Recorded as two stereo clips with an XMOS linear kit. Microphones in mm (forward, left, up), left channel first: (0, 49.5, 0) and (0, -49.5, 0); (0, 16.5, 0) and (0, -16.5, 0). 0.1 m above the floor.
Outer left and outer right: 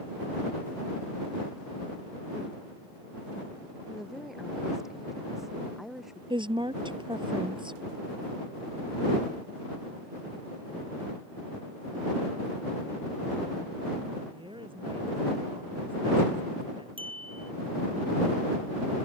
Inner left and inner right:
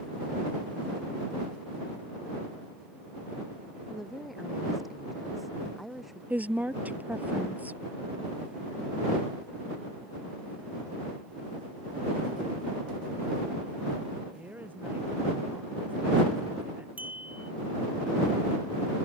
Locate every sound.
3.9 s a woman speaking: 5° right (ahead or behind)
6.3 s a woman speaking: 55° right (ahead or behind)
14.3 s a woman speaking: 60° right (ahead or behind)
17.0 s a clink: 60° right (ahead or behind)